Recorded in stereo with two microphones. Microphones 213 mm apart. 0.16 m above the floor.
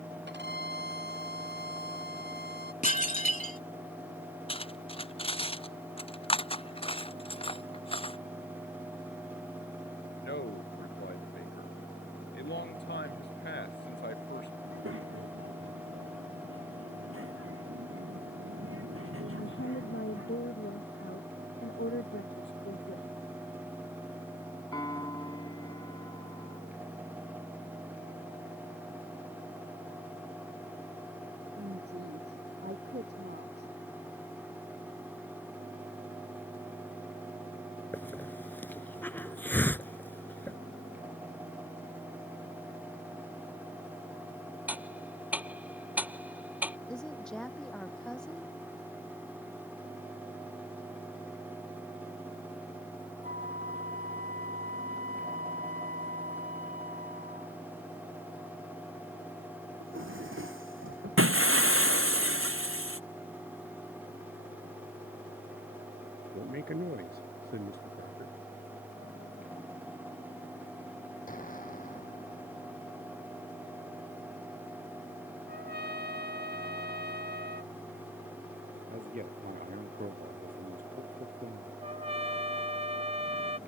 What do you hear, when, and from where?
0.3 s a violin: 55° right (ahead or behind)
2.8 s dishes clattering: 35° left (ahead or behind)
4.5 s cutlery clinking: 25° left (ahead or behind)
10.2 s a man speaking: 55° left (ahead or behind)
14.6 s a child speaking: 85° right
19.4 s a woman speaking: 60° left (ahead or behind)
24.7 s a piano: 20° left (ahead or behind)
31.6 s a woman speaking: 50° right (ahead or behind)
37.9 s a hiss: 10° left (ahead or behind)
44.7 s ticking: 5° right (ahead or behind)
46.9 s a woman speaking: 5° left (ahead or behind)
53.2 s a flute: 80° left
59.8 s a drawer: 70° right (ahead or behind)
61.2 s breaking glass: 85° right
66.3 s a man speaking: 50° right (ahead or behind)
71.3 s an explosion: 40° left (ahead or behind)
75.5 s a trumpet: 50° right (ahead or behind)
78.9 s a man speaking: 40° right (ahead or behind)
81.8 s a trumpet: 30° right (ahead or behind)